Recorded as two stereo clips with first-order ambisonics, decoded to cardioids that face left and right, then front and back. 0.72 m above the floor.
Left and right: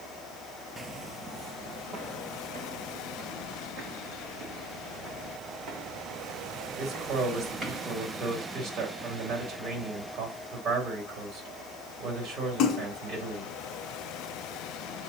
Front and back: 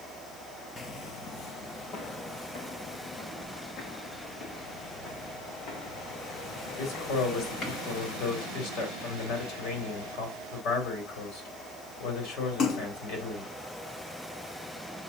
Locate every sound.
0.8 s footsteps: 35° right, 0.7 m; by 7.8 s 30° right, 6 m
6.8 s a man speaking: 30° right, 3.5 m
12.6 s a splash: 45° left, 1.3 m